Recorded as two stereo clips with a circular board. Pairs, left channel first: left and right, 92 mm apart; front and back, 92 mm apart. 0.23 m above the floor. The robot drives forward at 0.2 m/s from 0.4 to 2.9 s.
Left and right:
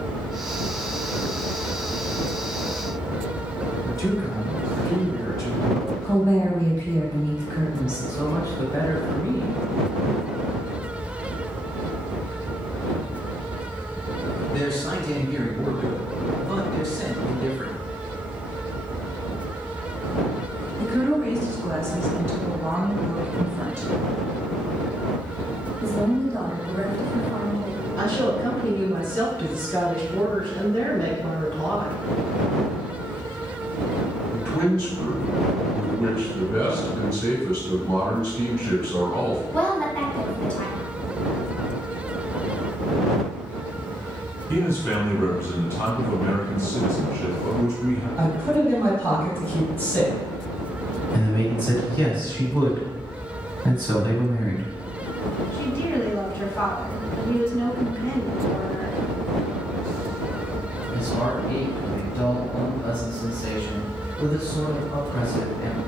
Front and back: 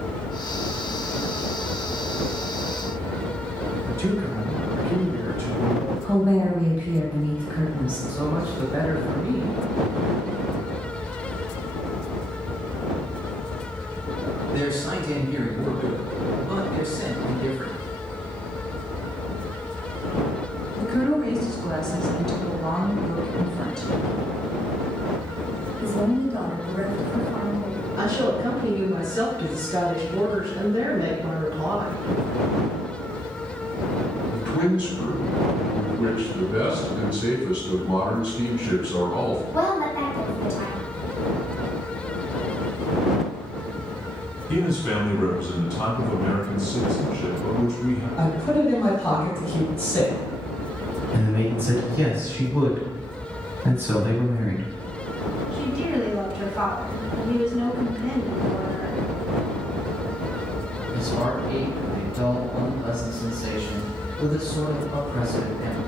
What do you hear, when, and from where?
3.8 s a man speaking: 135° left, 1.5 m
6.0 s a woman speaking: 120° left, 1.1 m
8.1 s a man speaking: 125° left, 1.3 m
14.5 s a man speaking: 165° left, 1.4 m
20.8 s a woman speaking: 80° right, 1.0 m
25.8 s a woman speaking: 135° right, 1.3 m
28.0 s a woman speaking: 145° left, 1.6 m
34.3 s a man speaking: 145° left, 1.6 m
39.5 s a woman speaking: 25° left, 1.1 m
44.5 s a man speaking: 95° left, 1.6 m
48.2 s a man speaking: 55° left, 1.4 m
51.1 s a man speaking: 135° left, 1.6 m
55.5 s a woman speaking: 115° left, 1.2 m
60.9 s a man speaking: 140° left, 1.3 m